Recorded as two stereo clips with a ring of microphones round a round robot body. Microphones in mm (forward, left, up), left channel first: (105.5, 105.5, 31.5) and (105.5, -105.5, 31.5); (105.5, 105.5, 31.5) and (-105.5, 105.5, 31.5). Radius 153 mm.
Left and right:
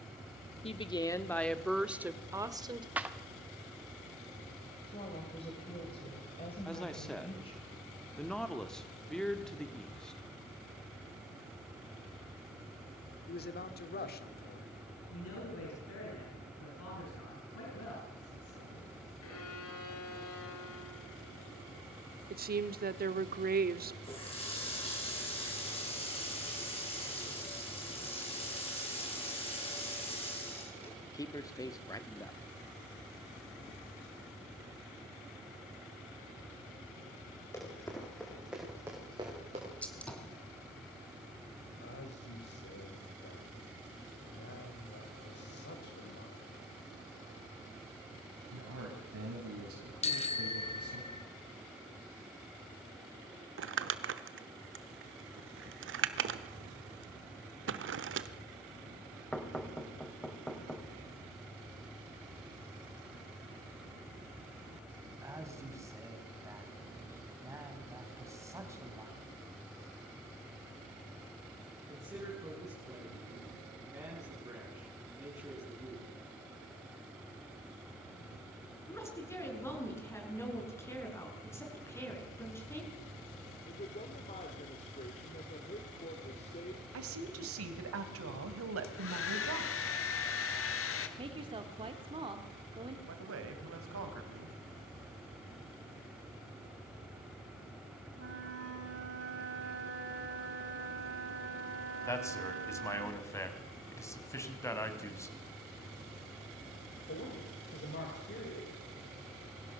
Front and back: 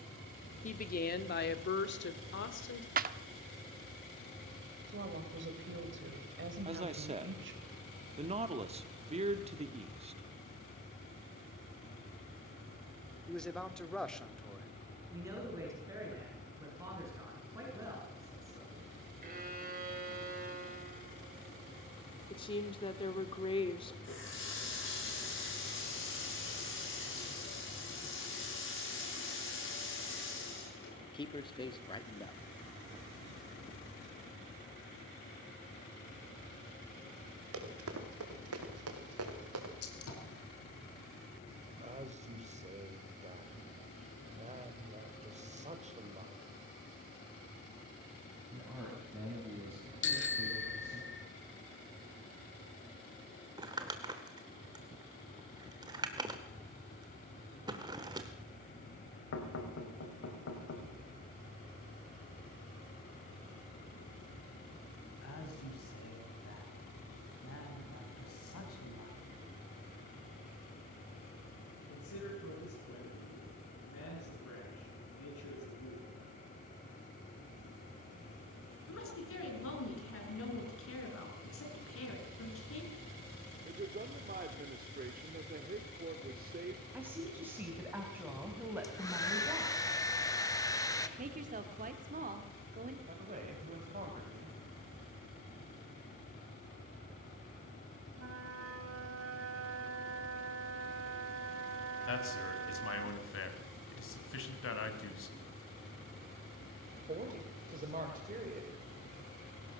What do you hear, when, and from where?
0.6 s a woman speaking: 40° left, 1.3 m; by 2.9 s 25° right, 2 m
3.0 s a clap: 170° right, 0.7 m
4.9 s a woman speaking: 160° left, 3 m
6.7 s a man speaking: 175° left, 1.2 m
13.3 s a man speaking: 85° left, 1.6 m
15.1 s a man speaking: 105° left, 7 m
19.2 s a violin: 130° left, 4.5 m
22.3 s a woman speaking: 60° right, 1.0 m
24.0 s a running tap: 25° left, 7.5 m
31.0 s a man speaking: 35° left, 1.3 m
37.5 s running footsteps: 170° left, 5.5 m; by 39.7 s 155° right, 4 m
39.8 s a gunshot: 5° left, 3.5 m
41.8 s a man speaking: 125° left, 3 m
48.5 s a man speaking: 100° right, 3.5 m
50.0 s a bicycle bell: 30° left, 2 m
53.6 s crumpling: 110° right, 1.1 m
59.3 s knocking: 5° left, 3 m
65.2 s a man speaking: 15° right, 5 m
71.9 s a man speaking: 15° right, 7 m
78.9 s a woman speaking: 10° left, 7 m
83.7 s a man speaking: 145° left, 1.5 m
86.9 s a woman speaking: 95° right, 2.5 m
88.8 s a hair dryer: 75° left, 1.7 m
91.2 s a woman speaking: 150° right, 1.7 m
93.1 s a man speaking: 115° right, 3 m
98.2 s a flute: 140° right, 1.9 m
102.1 s a man speaking: 15° left, 3.5 m
107.1 s a woman speaking: 135° left, 2.5 m